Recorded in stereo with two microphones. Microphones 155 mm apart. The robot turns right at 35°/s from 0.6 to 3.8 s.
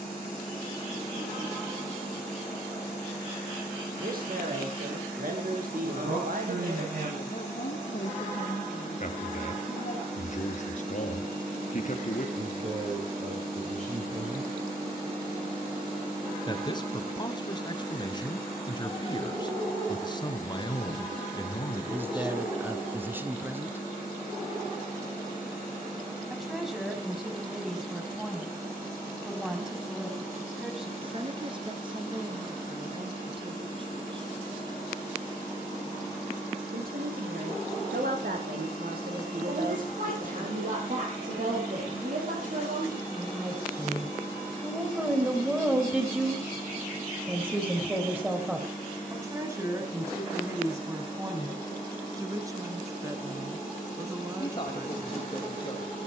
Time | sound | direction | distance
4.0 | a man speaking | 70° right (ahead or behind) | 5 m
5.8 | a man speaking | 75° right (ahead or behind) | 9.5 m
7.3 | a woman speaking | 45° left (ahead or behind) | 4 m
9.0 | a man speaking | 50° left (ahead or behind) | 2 m
12.3 | a man speaking | 45° right (ahead or behind) | 5 m
16.5 | a man speaking | 30° left (ahead or behind) | 1.3 m
21.9 | a man speaking | 15° right (ahead or behind) | 1.2 m
26.3 | a woman speaking | 5° right (ahead or behind) | 4 m
31.0 | a woman speaking | 35° right (ahead or behind) | 2.0 m
36.7 | a woman speaking | 80° right | 5 m
39.5 | a woman speaking | 60° right (ahead or behind) | 5 m
43.1 | a woman speaking | 10° right (ahead or behind) | 5 m
49.1 | a woman speaking | 20° right (ahead or behind) | 8 m
52.2 | a woman speaking | 20° right (ahead or behind) | 1.5 m
54.4 | a woman speaking | 30° left (ahead or behind) | 6 m